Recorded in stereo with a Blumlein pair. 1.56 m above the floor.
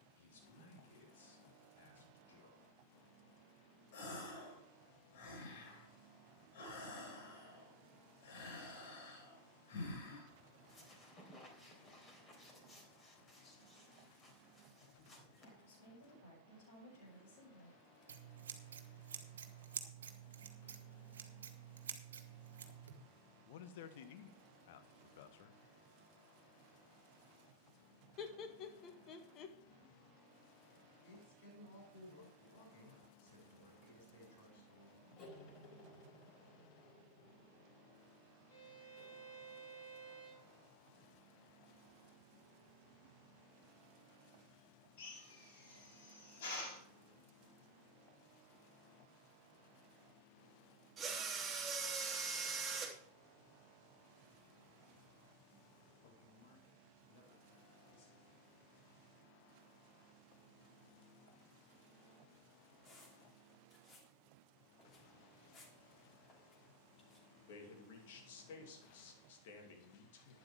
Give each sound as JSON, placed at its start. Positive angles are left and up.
{"t": 0.2, "sound": "a man speaking", "azimuth_deg": 60, "distance_m": 4.5}
{"t": 3.9, "sound": "a gasp", "azimuth_deg": 55, "distance_m": 8.0}
{"t": 10.7, "sound": "a squeak", "azimuth_deg": 20, "distance_m": 3.5}
{"t": 15.4, "sound": "a woman speaking", "azimuth_deg": 65, "distance_m": 6.5}
{"t": 18.1, "sound": "scissors", "azimuth_deg": -65, "distance_m": 1.4}
{"t": 23.4, "sound": "a man speaking", "azimuth_deg": 50, "distance_m": 1.2}
{"t": 28.2, "sound": "laughter", "azimuth_deg": 35, "distance_m": 1.8}
{"t": 31.0, "sound": "a man speaking", "azimuth_deg": 50, "distance_m": 7.5}
{"t": 35.2, "sound": "cutlery clinking", "azimuth_deg": 35, "distance_m": 4.5}
{"t": 38.5, "sound": "a violin", "azimuth_deg": 60, "distance_m": 7.0}
{"t": 45.0, "sound": "a drill", "azimuth_deg": 55, "distance_m": 7.5}
{"t": 51.0, "sound": "a drill", "azimuth_deg": -15, "distance_m": 3.0}
{"t": 56.0, "sound": "a man speaking", "azimuth_deg": 50, "distance_m": 4.5}
{"t": 62.9, "sound": "a squeak", "azimuth_deg": 25, "distance_m": 3.0}
{"t": 67.5, "sound": "a man speaking", "azimuth_deg": 55, "distance_m": 3.0}